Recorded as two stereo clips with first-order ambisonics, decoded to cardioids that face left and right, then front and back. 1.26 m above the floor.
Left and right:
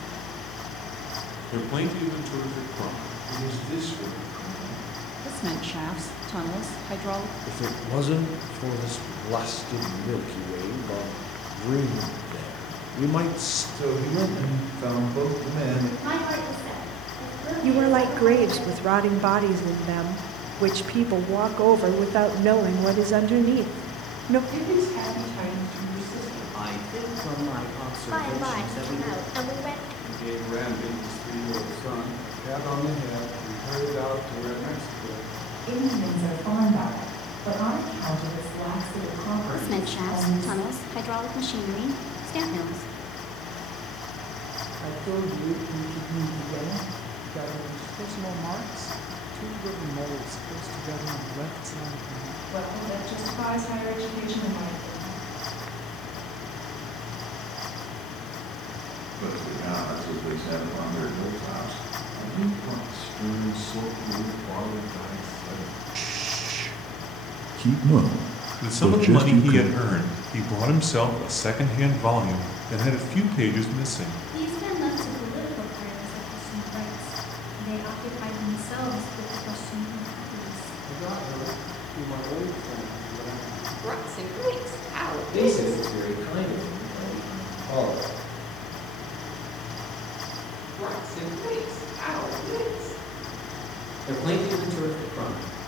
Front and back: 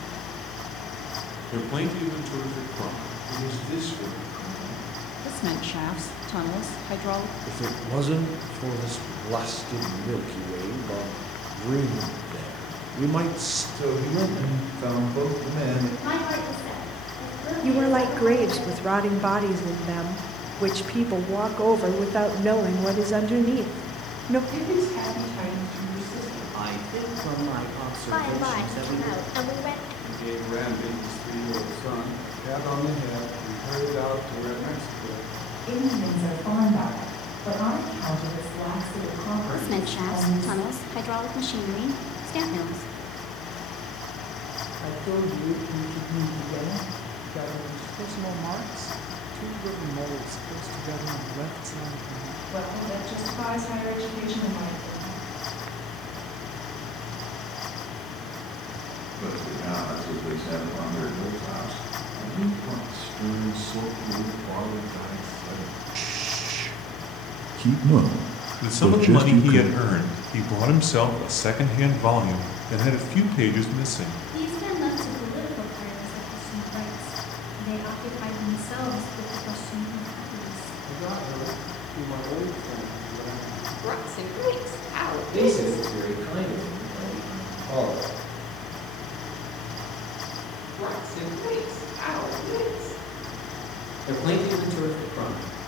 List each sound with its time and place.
1.5 s a man speaking: 60° left, 0.9 m
3.3 s a man speaking: 10° right, 3 m
5.2 s a woman speaking: straight ahead, 0.7 m
7.5 s a man speaking: 110° left, 0.7 m
13.8 s a man speaking: 135° right, 1.5 m
16.0 s a woman speaking: 45° right, 3 m
17.6 s a woman speaking: 100° right, 0.5 m
24.5 s a woman speaking: 110° right, 4 m
26.5 s a man speaking: 175° left, 0.8 m
28.1 s a woman speaking: 5° left, 0.7 m
30.0 s a man speaking: 30° left, 1.2 m
35.7 s a woman speaking: 65° right, 4 m
39.5 s a woman speaking: 40° left, 0.6 m
44.8 s a woman speaking: 30° right, 0.8 m
48.0 s a woman speaking: 160° right, 0.6 m
52.5 s a woman speaking: 70° left, 2.5 m
59.2 s a man speaking: 85° right, 1.5 m
62.9 s a man speaking: 150° left, 1.4 m
66.0 s a man speaking: 145° right, 0.5 m
68.6 s a man speaking: 20° left, 0.7 m
74.3 s a woman speaking: 45° left, 1.6 m
80.9 s a man speaking: 35° left, 1.0 m
83.8 s a woman speaking: 5° right, 0.9 m
85.3 s a man speaking: 110° left, 1.3 m
90.8 s a woman speaking: 20° left, 2 m
94.1 s a man speaking: 10° left, 2 m